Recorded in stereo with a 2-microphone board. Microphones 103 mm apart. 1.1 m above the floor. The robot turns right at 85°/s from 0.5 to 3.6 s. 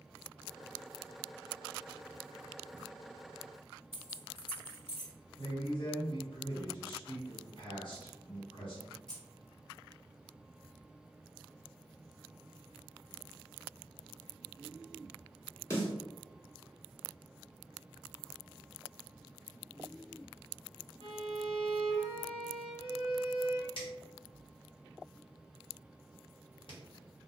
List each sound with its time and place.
3.9 s keys jangling: 60° left (ahead or behind), 1.2 m
5.4 s a man speaking: 55° left (ahead or behind), 0.9 m
9.1 s keys jangling: 5° left (ahead or behind), 0.8 m
15.7 s a snare drum: 25° left (ahead or behind), 0.9 m
21.0 s a violin: 65° left (ahead or behind), 1.4 m
23.8 s a finger snap: 55° left (ahead or behind), 1.1 m